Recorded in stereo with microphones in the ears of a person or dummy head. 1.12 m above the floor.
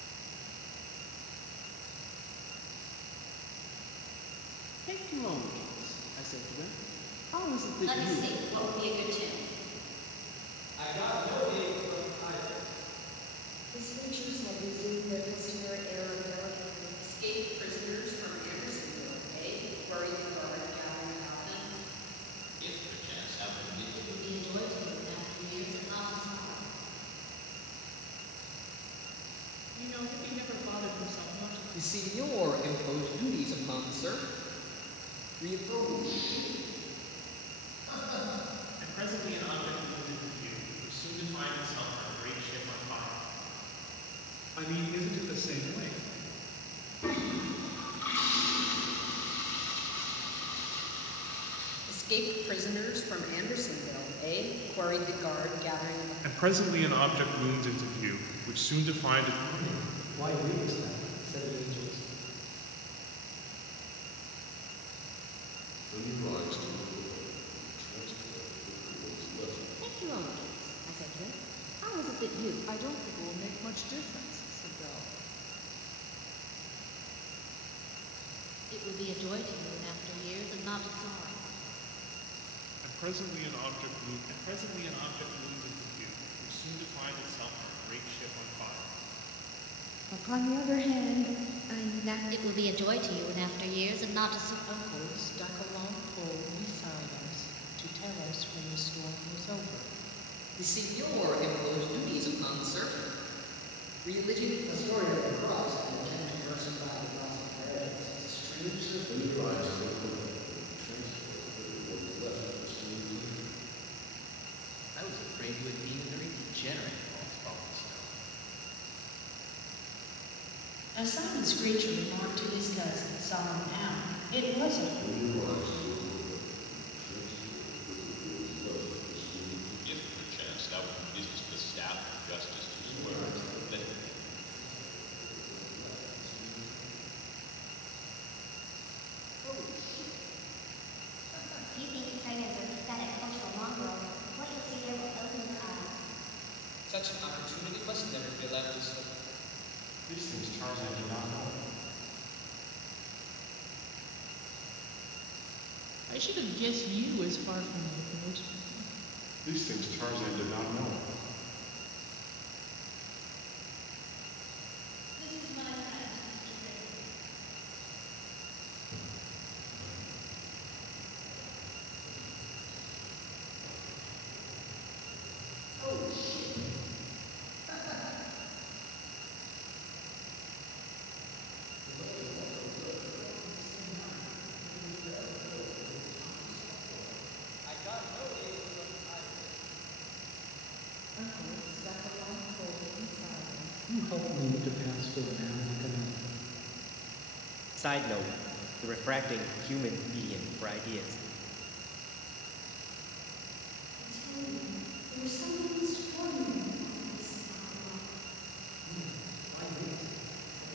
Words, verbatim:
Take your own case, I said to him. How is it that Let you... Let's see, what would be a good tune? I got no name from either. Dispatchers have resumed their customary era of welcome. Escaped prisoners from Andersonville, eh? Worried the guards gathering about them? If perchance happened to be... It would be a joy to live down a few years at Hoffman's Harbor. You know, Hippie never bothered himself much. The Signor imposed duties upon the serf. Re- oh, shit. And presently an object moved into view, who was soon to find himself on a great ship on fire. I mean, isn't it the same way? Escaped prisoners from Andersonville, eh? Queried the guard, gathering... And presently an object loomed into view, which soon defined... Why weepest thou? Said the angels. Then you rise to look for her, and transport her with her woman's letter. Take your own case, I said to him. How is it that you... I don't think it will make much difference, said Belle. It will be a joy to you in after years, and not a sorrow. And presently an object loomed, and presently an object loomed into view, which soon to find itself on a great ship on fire. Upon the other hand, I'm not... It will be a joy to you in after years, and not a sorrow. Uncle stuck a long pole beside us to tell us when the storm was over. The Signor imposed duties upon the serf. Religion... A story of the cross and attempt to personify the cross of paradise is a strange serf. Then you rise to look for her, and transport her with her woman's letter which to include you. I was afraid you had been a very degenerate, False Stone. A silent screecher remarked to his cousin, Solomon Howe, it wasn't. Then you rise to look for her, and transport her with her woman's letter which to include you. If perchance thou would do business with the staff of justice to swear, then... Oh, shit. If you think Italians are pathetic cultural mongrels, what you'll see there will open your eyes. Such an opportunity must never be allowed to slip. These things Tarzan did not know. I should have guessed you as far from most people. These things Tarzan did not know. This is my friend, Mister Ridley. Oh, shit. I got no aid from either. Uncle stuck a long pole inside us. You helped me to pass for a man like another. Side note, the refracting human medium for ideas. I tell you, there's something extraordinary about this aqua. Why wait? Said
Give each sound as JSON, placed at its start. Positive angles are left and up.
{"t": 4.9, "sound": "a woman speaking", "side_deg": 40, "distance_m": 0.6}
{"t": 7.8, "sound": "a woman speaking", "side_deg": -85, "distance_m": 2.0}
{"t": 10.8, "sound": "a man speaking", "side_deg": -60, "distance_m": 2.5}
{"t": 13.7, "sound": "a woman speaking", "side_deg": -10, "distance_m": 1.9}
{"t": 17.0, "sound": "a woman speaking", "side_deg": -85, "distance_m": 3.0}
{"t": 22.6, "sound": "a man speaking", "side_deg": -40, "distance_m": 2.5}
{"t": 23.9, "sound": "a woman speaking", "side_deg": -70, "distance_m": 3.5}
{"t": 29.8, "sound": "a woman speaking", "side_deg": -65, "distance_m": 1.4}
{"t": 31.7, "sound": "a man speaking", "side_deg": 0, "distance_m": 0.7}
{"t": 35.7, "sound": "a man speaking", "side_deg": -60, "distance_m": 3.5}
{"t": 38.8, "sound": "a man speaking", "side_deg": -70, "distance_m": 2.0}
{"t": 44.6, "sound": "a man speaking", "side_deg": 5, "distance_m": 1.4}
{"t": 47.0, "sound": "a toilet flushing", "side_deg": 15, "distance_m": 0.9}
{"t": 51.9, "sound": "a woman speaking", "side_deg": 15, "distance_m": 1.0}
{"t": 56.2, "sound": "a man speaking", "side_deg": -60, "distance_m": 0.6}
{"t": 59.5, "sound": "a man speaking", "side_deg": -15, "distance_m": 1.8}
{"t": 65.9, "sound": "a man speaking", "side_deg": 30, "distance_m": 1.6}
{"t": 69.8, "sound": "a woman speaking", "side_deg": -35, "distance_m": 0.5}
{"t": 72.7, "sound": "a woman speaking", "side_deg": 15, "distance_m": 0.6}
{"t": 78.7, "sound": "a woman speaking", "side_deg": 5, "distance_m": 0.7}
{"t": 82.8, "sound": "a man speaking", "side_deg": -35, "distance_m": 0.6}
{"t": 84.3, "sound": "a man speaking", "side_deg": -35, "distance_m": 0.7}
{"t": 90.1, "sound": "a woman speaking", "side_deg": 0, "distance_m": 0.6}
{"t": 92.3, "sound": "a woman speaking", "side_deg": -50, "distance_m": 0.6}
{"t": 94.7, "sound": "a woman speaking", "side_deg": 30, "distance_m": 0.9}
{"t": 100.6, "sound": "a man speaking", "side_deg": -65, "distance_m": 1.6}
{"t": 104.7, "sound": "a man speaking", "side_deg": -75, "distance_m": 3.5}
{"t": 109.1, "sound": "a man speaking", "side_deg": -40, "distance_m": 2.0}
{"t": 115.0, "sound": "a man speaking", "side_deg": 10, "distance_m": 1.2}
{"t": 121.0, "sound": "a woman speaking", "side_deg": 25, "distance_m": 1.8}
{"t": 125.0, "sound": "a man speaking", "side_deg": -30, "distance_m": 1.8}
{"t": 129.8, "sound": "a man speaking", "side_deg": 30, "distance_m": 1.4}
{"t": 132.8, "sound": "a man speaking", "side_deg": -85, "distance_m": 3.0}
{"t": 139.4, "sound": "a man speaking", "side_deg": 15, "distance_m": 1.5}
{"t": 141.7, "sound": "a woman speaking", "side_deg": 0, "distance_m": 2.5}
{"t": 146.9, "sound": "a man speaking", "side_deg": 30, "distance_m": 1.7}
{"t": 150.1, "sound": "a man speaking", "side_deg": -5, "distance_m": 2.5}
{"t": 156.1, "sound": "a woman speaking", "side_deg": -65, "distance_m": 0.5}
{"t": 159.4, "sound": "a man speaking", "side_deg": -10, "distance_m": 1.4}
{"t": 165.2, "sound": "a woman speaking", "side_deg": -50, "distance_m": 2.5}
{"t": 168.9, "sound": "footsteps", "side_deg": -35, "distance_m": 1.3}
{"t": 175.8, "sound": "a man speaking", "side_deg": -25, "distance_m": 3.0}
{"t": 181.8, "sound": "a man speaking", "side_deg": -45, "distance_m": 3.5}
{"t": 187.7, "sound": "a man speaking", "side_deg": 10, "distance_m": 1.6}
{"t": 191.2, "sound": "a woman speaking", "side_deg": -20, "distance_m": 1.1}
{"t": 193.9, "sound": "a man speaking", "side_deg": -5, "distance_m": 1.2}
{"t": 197.8, "sound": "a man speaking", "side_deg": 0, "distance_m": 0.6}
{"t": 204.0, "sound": "a woman speaking", "side_deg": -55, "distance_m": 3.5}
{"t": 208.8, "sound": "a man speaking", "side_deg": -60, "distance_m": 3.5}